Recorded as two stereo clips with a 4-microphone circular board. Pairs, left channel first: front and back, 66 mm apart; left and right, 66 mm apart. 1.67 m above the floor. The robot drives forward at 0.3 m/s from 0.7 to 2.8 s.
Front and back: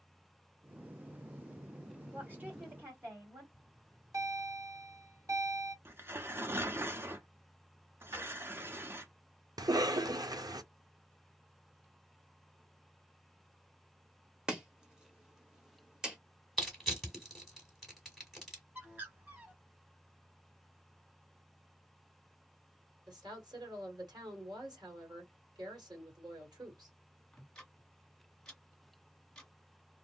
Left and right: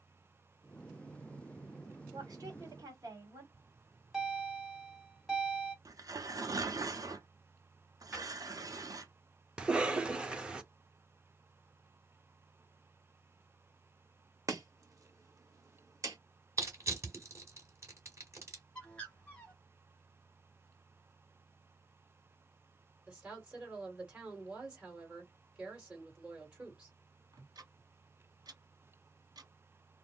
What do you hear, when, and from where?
2.1 s a woman speaking: 115° right, 1.3 m; by 3.4 s 125° right, 1.4 m
3.5 s a bell: 175° right, 2 m
5.8 s tearing paper: 125° right, 0.6 m
8.1 s a drawer: 155° right, 2 m
9.6 s a cough: 165° right, 0.6 m
14.5 s chopping: 105° right, 1.1 m
16.6 s crushing: 95° right, 1.7 m
18.8 s a bird: 145° left, 1.0 m
23.1 s a woman speaking: 165° right, 1.7 m
27.3 s ticking: 80° right, 1.1 m